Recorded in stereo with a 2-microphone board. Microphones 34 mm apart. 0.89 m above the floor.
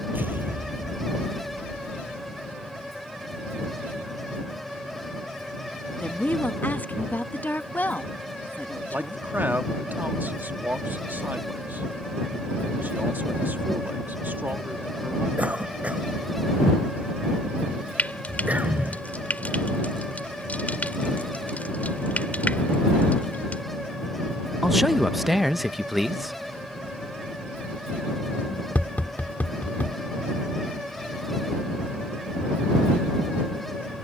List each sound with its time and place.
0.1 s an explosion: 70° right (ahead or behind)
6.0 s a woman speaking: 60° left (ahead or behind)
8.9 s a man speaking: 65° right (ahead or behind)
15.4 s a cough: 45° right (ahead or behind)
18.0 s frying: 50° left (ahead or behind)
24.6 s a man speaking: 5° right (ahead or behind)
28.8 s tapping: 55° left (ahead or behind)